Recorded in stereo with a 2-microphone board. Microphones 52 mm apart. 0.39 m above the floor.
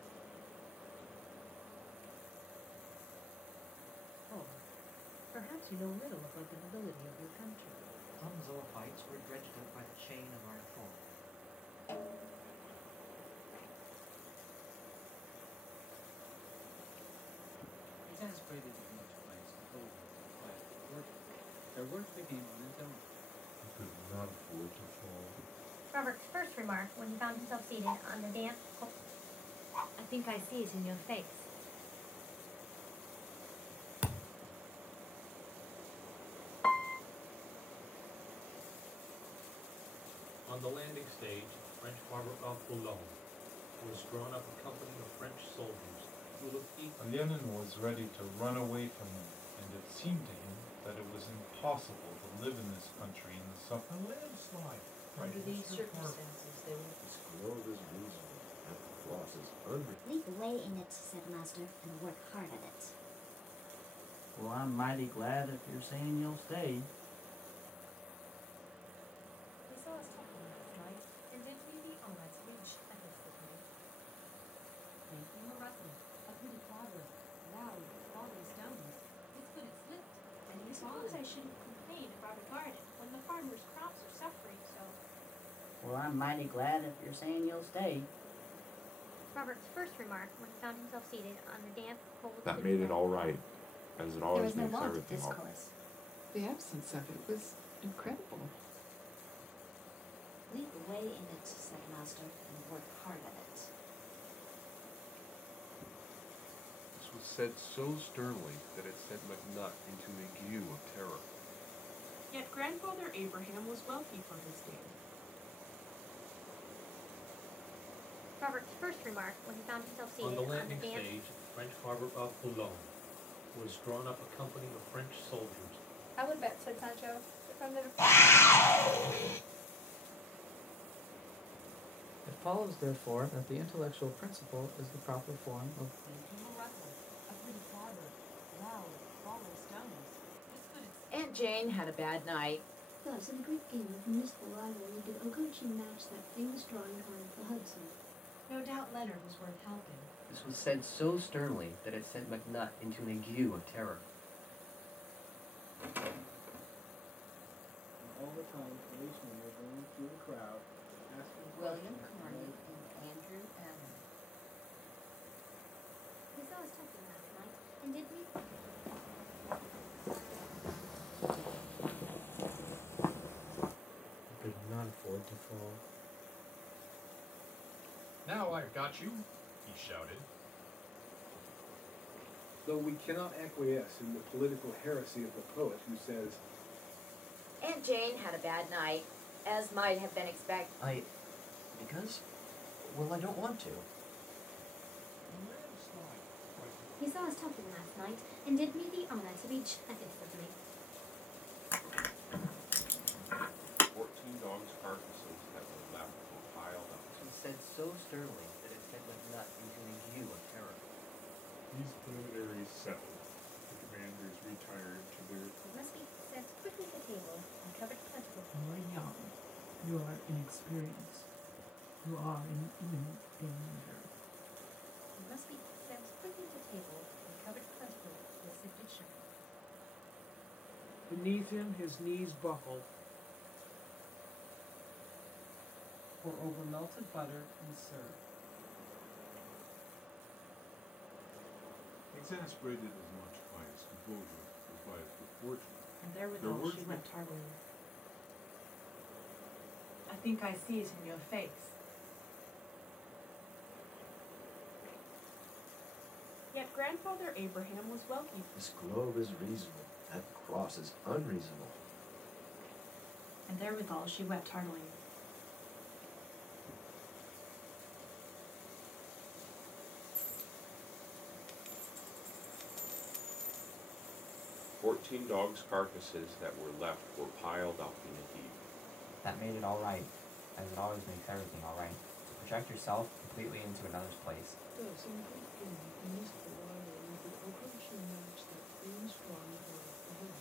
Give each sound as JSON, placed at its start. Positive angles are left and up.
{"t": 4.3, "sound": "a woman speaking", "side_deg": 40, "distance_m": 1.1}
{"t": 8.2, "sound": "a man speaking", "side_deg": 25, "distance_m": 1.9}
{"t": 11.9, "sound": "a snare drum", "side_deg": 60, "distance_m": 1.1}
{"t": 18.1, "sound": "a man speaking", "side_deg": 35, "distance_m": 3.5}
{"t": 23.6, "sound": "a man speaking", "side_deg": 10, "distance_m": 2.0}
{"t": 25.9, "sound": "a woman speaking", "side_deg": -40, "distance_m": 2.5}
{"t": 27.9, "sound": "a whoosh", "side_deg": 25, "distance_m": 3.0}
{"t": 30.0, "sound": "a woman speaking", "side_deg": 35, "distance_m": 1.3}
{"t": 34.0, "sound": "a thud", "side_deg": -25, "distance_m": 0.9}
{"t": 36.6, "sound": "a piano", "side_deg": 15, "distance_m": 0.7}
{"t": 40.5, "sound": "a man speaking", "side_deg": 55, "distance_m": 4.0}
{"t": 47.0, "sound": "a man speaking", "side_deg": 15, "distance_m": 2.0}
{"t": 53.9, "sound": "a man speaking", "side_deg": -50, "distance_m": 3.0}
{"t": 55.2, "sound": "a woman speaking", "side_deg": 25, "distance_m": 1.5}
{"t": 57.0, "sound": "a man speaking", "side_deg": -50, "distance_m": 2.0}
{"t": 60.0, "sound": "a woman speaking", "side_deg": 10, "distance_m": 1.0}
{"t": 64.4, "sound": "a man speaking", "side_deg": 45, "distance_m": 2.0}
{"t": 69.7, "sound": "a woman speaking", "side_deg": 50, "distance_m": 1.7}
{"t": 75.1, "sound": "a woman speaking", "side_deg": 35, "distance_m": 4.0}
{"t": 80.7, "sound": "a woman speaking", "side_deg": 55, "distance_m": 3.0}
{"t": 85.8, "sound": "a man speaking", "side_deg": 55, "distance_m": 1.8}
{"t": 89.3, "sound": "a woman speaking", "side_deg": 10, "distance_m": 0.9}
{"t": 92.5, "sound": "a man speaking", "side_deg": 15, "distance_m": 0.9}
{"t": 94.3, "sound": "a woman speaking", "side_deg": -10, "distance_m": 2.0}
{"t": 96.3, "sound": "a woman speaking", "side_deg": -10, "distance_m": 1.3}
{"t": 100.5, "sound": "a woman speaking", "side_deg": 20, "distance_m": 1.5}
{"t": 107.0, "sound": "a man speaking", "side_deg": 30, "distance_m": 1.0}
{"t": 112.3, "sound": "a woman speaking", "side_deg": 5, "distance_m": 2.0}
{"t": 118.4, "sound": "a woman speaking", "side_deg": -15, "distance_m": 0.9}
{"t": 120.2, "sound": "a man speaking", "side_deg": 30, "distance_m": 3.0}
{"t": 126.2, "sound": "a woman speaking", "side_deg": 10, "distance_m": 1.9}
{"t": 128.0, "sound": "a scream", "side_deg": 70, "distance_m": 1.9}
{"t": 132.3, "sound": "a man speaking", "side_deg": -5, "distance_m": 1.1}
{"t": 136.0, "sound": "a woman speaking", "side_deg": 25, "distance_m": 3.0}
{"t": 141.1, "sound": "a woman speaking", "side_deg": 25, "distance_m": 0.9}
{"t": 143.1, "sound": "a woman speaking", "side_deg": -25, "distance_m": 1.5}
{"t": 148.5, "sound": "a woman speaking", "side_deg": 30, "distance_m": 3.5}
{"t": 150.3, "sound": "a man speaking", "side_deg": 30, "distance_m": 1.7}
{"t": 155.8, "sound": "a rattle", "side_deg": -40, "distance_m": 0.8}
{"t": 158.0, "sound": "a man speaking", "side_deg": 55, "distance_m": 3.5}
{"t": 161.5, "sound": "a woman speaking", "side_deg": 45, "distance_m": 3.5}
{"t": 166.4, "sound": "a woman speaking", "side_deg": -20, "distance_m": 1.2}
{"t": 168.3, "sound": "footsteps", "side_deg": -20, "distance_m": 2.0}
{"t": 174.3, "sound": "a man speaking", "side_deg": 10, "distance_m": 1.9}
{"t": 178.2, "sound": "a man speaking", "side_deg": -20, "distance_m": 2.5}
{"t": 182.7, "sound": "a man speaking", "side_deg": 40, "distance_m": 3.0}
{"t": 187.6, "sound": "a woman speaking", "side_deg": -50, "distance_m": 1.3}
{"t": 190.8, "sound": "a man speaking", "side_deg": 10, "distance_m": 1.9}
{"t": 195.3, "sound": "a man speaking", "side_deg": 25, "distance_m": 4.0}
{"t": 197.0, "sound": "a woman speaking", "side_deg": -20, "distance_m": 1.2}
{"t": 201.7, "sound": "crushing", "side_deg": 45, "distance_m": 1.0}
{"t": 203.9, "sound": "a man speaking", "side_deg": 45, "distance_m": 2.0}
{"t": 207.1, "sound": "a man speaking", "side_deg": 45, "distance_m": 1.5}
{"t": 211.7, "sound": "a man speaking", "side_deg": 15, "distance_m": 3.0}
{"t": 215.6, "sound": "a woman speaking", "side_deg": 35, "distance_m": 1.3}
{"t": 218.5, "sound": "a woman speaking", "side_deg": 45, "distance_m": 4.0}
{"t": 225.2, "sound": "a woman speaking", "side_deg": 30, "distance_m": 2.0}
{"t": 231.1, "sound": "a woman speaking", "side_deg": 35, "distance_m": 1.0}
{"t": 236.2, "sound": "a woman speaking", "side_deg": 15, "distance_m": 2.0}
{"t": 242.1, "sound": "a man speaking", "side_deg": 65, "distance_m": 2.5}
{"t": 246.0, "sound": "a woman speaking", "side_deg": 20, "distance_m": 2.5}
{"t": 250.1, "sound": "a woman speaking", "side_deg": 40, "distance_m": 3.5}
{"t": 256.5, "sound": "a woman speaking", "side_deg": 50, "distance_m": 1.5}
{"t": 258.6, "sound": "a man speaking", "side_deg": -5, "distance_m": 1.6}
{"t": 263.5, "sound": "a woman speaking", "side_deg": 40, "distance_m": 3.0}
{"t": 270.1, "sound": "a dropped coin", "side_deg": 10, "distance_m": 0.8}
{"t": 274.8, "sound": "a man speaking", "side_deg": -5, "distance_m": 1.4}
{"t": 279.2, "sound": "a man speaking", "side_deg": 60, "distance_m": 2.0}
{"t": 284.8, "sound": "a woman speaking", "side_deg": 15, "distance_m": 1.9}